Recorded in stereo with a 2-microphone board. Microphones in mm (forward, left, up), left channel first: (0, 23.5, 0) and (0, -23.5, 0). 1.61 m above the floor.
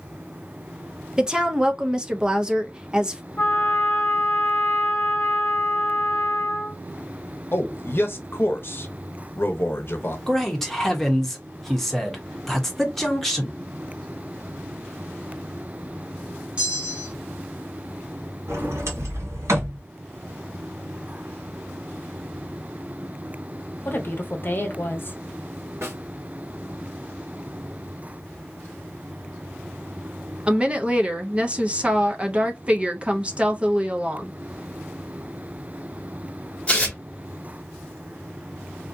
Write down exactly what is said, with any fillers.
The town welcomed Mister Blauser as... Oh, yes, of course, Rovor Javak. Great heavens, he said. That's the junction. What a beautiful day it was. A minute later, Nessus saw a dark figure come stealthily along.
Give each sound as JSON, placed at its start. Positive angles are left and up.
{"t": 1.2, "sound": "a woman speaking", "side_deg": -15, "distance_m": 0.5}
{"t": 3.4, "sound": "a trumpet", "side_deg": 45, "distance_m": 1.2}
{"t": 7.5, "sound": "a man speaking", "side_deg": 55, "distance_m": 0.7}
{"t": 10.3, "sound": "a man speaking", "side_deg": 5, "distance_m": 0.8}
{"t": 16.6, "sound": "a bell", "side_deg": -20, "distance_m": 1.1}
{"t": 18.5, "sound": "a sliding door", "side_deg": -75, "distance_m": 1.2}
{"t": 23.9, "sound": "a woman speaking", "side_deg": 50, "distance_m": 0.7}
{"t": 25.8, "sound": "a snare drum", "side_deg": -65, "distance_m": 1.4}
{"t": 30.5, "sound": "a woman speaking", "side_deg": -25, "distance_m": 0.5}
{"t": 36.7, "sound": "tearing paper", "side_deg": 25, "distance_m": 1.0}